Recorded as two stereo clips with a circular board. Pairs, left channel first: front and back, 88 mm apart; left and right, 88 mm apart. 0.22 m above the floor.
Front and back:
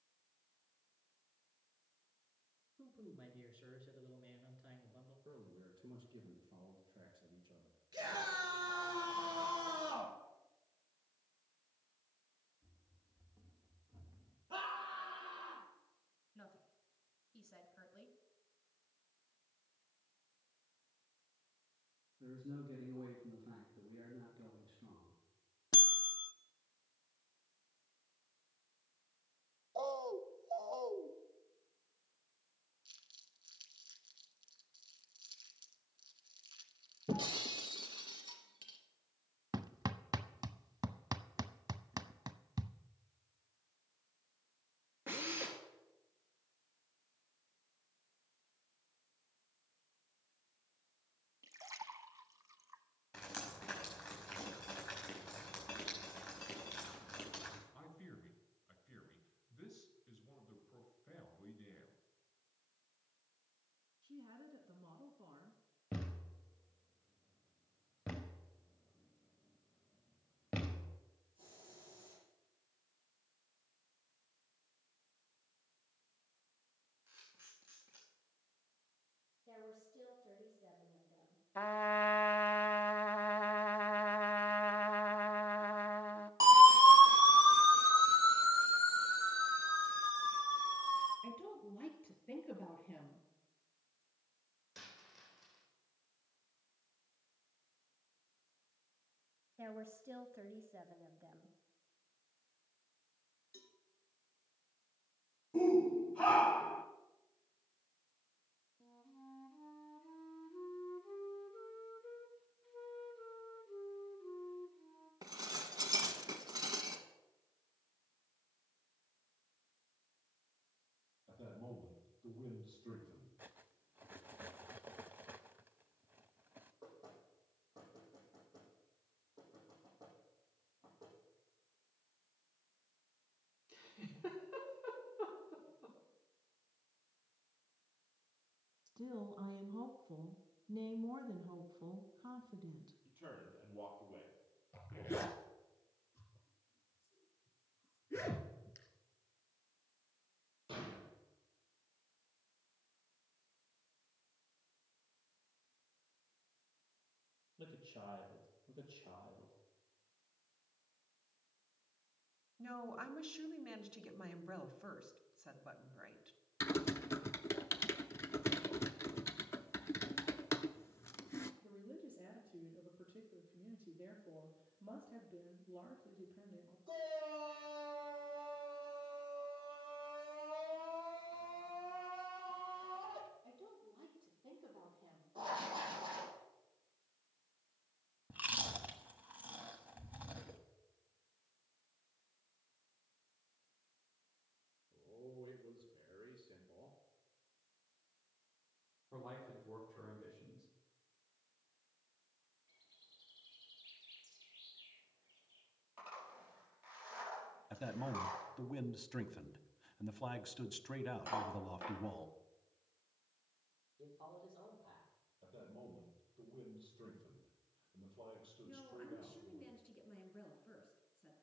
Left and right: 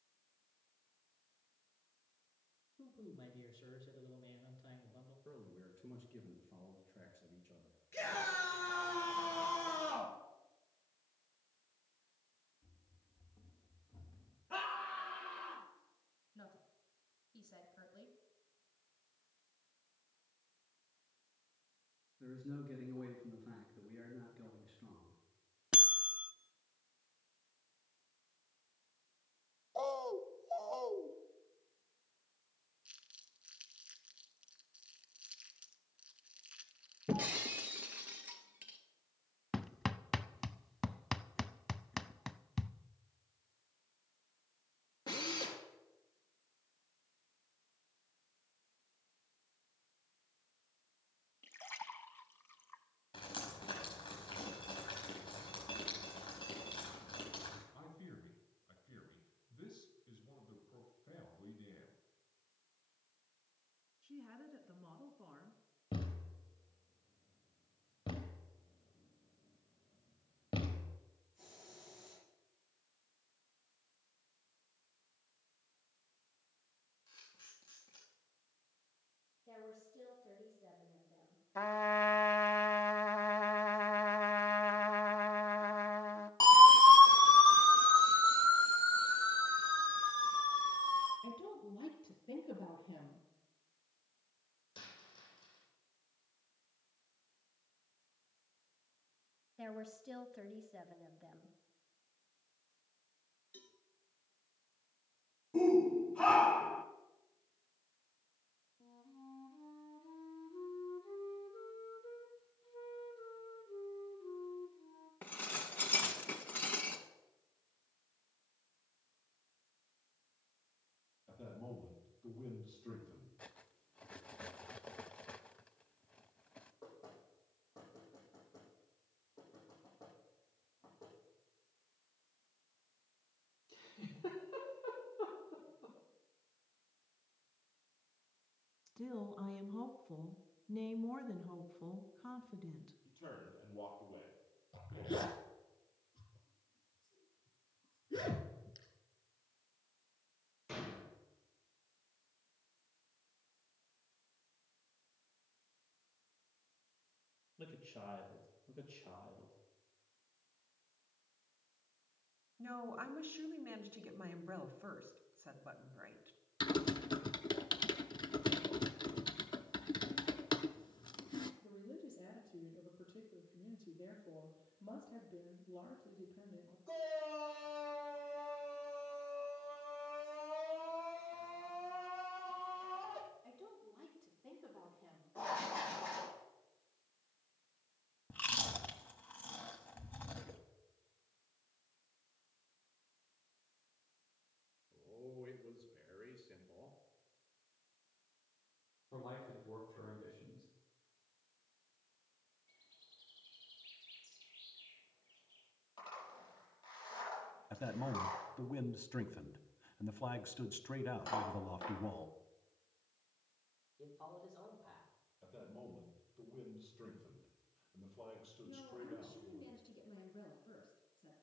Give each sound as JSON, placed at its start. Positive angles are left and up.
{"t": 2.8, "sound": "a man speaking", "azimuth_deg": 110, "distance_m": 4.0}
{"t": 5.2, "sound": "a man speaking", "azimuth_deg": 155, "distance_m": 5.0}
{"t": 7.9, "sound": "a scream", "azimuth_deg": 150, "distance_m": 4.5}
{"t": 12.6, "sound": "running footsteps", "azimuth_deg": 115, "distance_m": 1.7}
{"t": 14.5, "sound": "a scream", "azimuth_deg": 165, "distance_m": 3.5}
{"t": 16.4, "sound": "a woman speaking", "azimuth_deg": 80, "distance_m": 3.0}
{"t": 22.2, "sound": "a man speaking", "azimuth_deg": 175, "distance_m": 3.5}
{"t": 25.7, "sound": "a bell", "azimuth_deg": -15, "distance_m": 0.5}
{"t": 29.8, "sound": "a bird", "azimuth_deg": 180, "distance_m": 0.6}
{"t": 32.9, "sound": "crumpling", "azimuth_deg": -165, "distance_m": 0.8}
{"t": 37.1, "sound": "breaking glass", "azimuth_deg": -160, "distance_m": 1.7}
{"t": 39.5, "sound": "hammering", "azimuth_deg": 175, "distance_m": 0.5}
{"t": 45.1, "sound": "a drill", "azimuth_deg": 120, "distance_m": 3.0}
{"t": 51.4, "sound": "a splash", "azimuth_deg": 145, "distance_m": 0.8}
{"t": 53.1, "sound": "dripping", "azimuth_deg": 85, "distance_m": 4.5}
{"t": 57.7, "sound": "a man speaking", "azimuth_deg": 85, "distance_m": 3.5}
{"t": 64.0, "sound": "a woman speaking", "azimuth_deg": -170, "distance_m": 2.5}
{"t": 65.9, "sound": "a thud", "azimuth_deg": 85, "distance_m": 3.0}
{"t": 71.3, "sound": "a hiss", "azimuth_deg": 180, "distance_m": 9.5}
{"t": 77.1, "sound": "a camera shutter", "azimuth_deg": 115, "distance_m": 4.0}
{"t": 79.5, "sound": "a woman speaking", "azimuth_deg": 140, "distance_m": 6.5}
{"t": 81.5, "sound": "a trumpet", "azimuth_deg": 55, "distance_m": 0.7}
{"t": 86.4, "sound": "a siren", "azimuth_deg": 135, "distance_m": 3.5}
{"t": 91.2, "sound": "a woman speaking", "azimuth_deg": 75, "distance_m": 4.5}
{"t": 94.8, "sound": "a dropped coin", "azimuth_deg": 90, "distance_m": 4.5}
{"t": 99.6, "sound": "a woman speaking", "azimuth_deg": 180, "distance_m": 1.1}
{"t": 103.5, "sound": "a cowbell", "azimuth_deg": 35, "distance_m": 1.6}
{"t": 105.5, "sound": "a shout", "azimuth_deg": 45, "distance_m": 1.1}
{"t": 108.8, "sound": "a flute", "azimuth_deg": 85, "distance_m": 1.5}
{"t": 115.2, "sound": "dishes clattering", "azimuth_deg": 155, "distance_m": 1.5}
{"t": 121.3, "sound": "a man speaking", "azimuth_deg": 160, "distance_m": 8.0}
{"t": 123.4, "sound": "cutlery clinking", "azimuth_deg": 145, "distance_m": 0.6}
{"t": 126.8, "sound": "knocking", "azimuth_deg": 135, "distance_m": 7.5}
{"t": 133.7, "sound": "a giggle", "azimuth_deg": 110, "distance_m": 8.5}
{"t": 138.9, "sound": "a woman speaking", "azimuth_deg": 175, "distance_m": 1.7}
{"t": 143.1, "sound": "a man speaking", "azimuth_deg": 115, "distance_m": 5.5}
{"t": 144.7, "sound": "a zipper", "azimuth_deg": 65, "distance_m": 2.5}
{"t": 150.7, "sound": "a gunshot", "azimuth_deg": 180, "distance_m": 5.5}
{"t": 157.6, "sound": "a man speaking", "azimuth_deg": 165, "distance_m": 4.0}
{"t": 162.6, "sound": "a woman speaking", "azimuth_deg": -110, "distance_m": 1.6}
{"t": 166.6, "sound": "typing on a keyboard", "azimuth_deg": 60, "distance_m": 0.7}
{"t": 171.6, "sound": "a woman speaking", "azimuth_deg": 115, "distance_m": 5.0}
{"t": 176.9, "sound": "a shout", "azimuth_deg": 165, "distance_m": 9.0}
{"t": 183.4, "sound": "a woman speaking", "azimuth_deg": 170, "distance_m": 7.0}
{"t": 185.3, "sound": "writing", "azimuth_deg": 160, "distance_m": 5.5}
{"t": 188.3, "sound": "chewing", "azimuth_deg": 135, "distance_m": 1.3}
{"t": 194.9, "sound": "a man speaking", "azimuth_deg": 175, "distance_m": 4.0}
{"t": 199.1, "sound": "a man speaking", "azimuth_deg": 105, "distance_m": 7.5}
{"t": 202.7, "sound": "a bird", "azimuth_deg": 140, "distance_m": 4.0}
{"t": 206.0, "sound": "a zipper", "azimuth_deg": 115, "distance_m": 6.5}
{"t": 207.7, "sound": "a man speaking", "azimuth_deg": 90, "distance_m": 1.0}
{"t": 211.3, "sound": "cutlery clinking", "azimuth_deg": 115, "distance_m": 4.0}
{"t": 214.0, "sound": "a man speaking", "azimuth_deg": 170, "distance_m": 7.0}
{"t": 215.4, "sound": "a man speaking", "azimuth_deg": 175, "distance_m": 6.0}
{"t": 218.6, "sound": "a woman speaking", "azimuth_deg": 80, "distance_m": 5.0}